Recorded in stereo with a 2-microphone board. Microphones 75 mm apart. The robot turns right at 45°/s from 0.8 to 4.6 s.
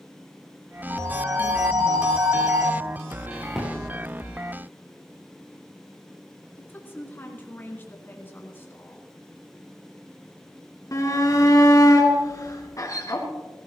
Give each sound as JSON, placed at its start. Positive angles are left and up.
{"t": 0.9, "sound": "a phone ringing", "azimuth_deg": -140, "distance_m": 3.5}
{"t": 3.3, "sound": "a crack", "side_deg": 5, "distance_m": 6.5}
{"t": 6.6, "sound": "a woman speaking", "side_deg": 25, "distance_m": 3.0}
{"t": 10.9, "sound": "a shout", "side_deg": 45, "distance_m": 3.0}